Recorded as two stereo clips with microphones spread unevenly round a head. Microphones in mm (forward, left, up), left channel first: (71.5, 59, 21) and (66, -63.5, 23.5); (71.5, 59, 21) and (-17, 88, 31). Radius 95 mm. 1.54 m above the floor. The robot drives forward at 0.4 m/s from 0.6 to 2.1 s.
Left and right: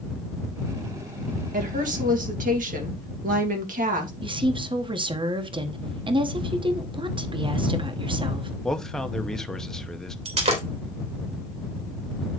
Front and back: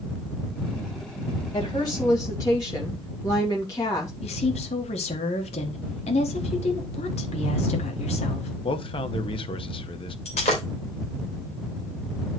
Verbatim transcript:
At her solicitation, Lyman cast, "You seem so reserved and, and as if you didn't want to be asked about yourself." Both found their resources for this.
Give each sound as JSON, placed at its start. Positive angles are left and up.
{"t": 1.5, "sound": "a woman speaking", "azimuth_deg": -80, "distance_m": 1.8}
{"t": 4.2, "sound": "a woman speaking", "azimuth_deg": -45, "distance_m": 1.1}
{"t": 8.6, "sound": "a man speaking", "azimuth_deg": 0, "distance_m": 1.0}
{"t": 10.2, "sound": "breaking glass", "azimuth_deg": -65, "distance_m": 2.0}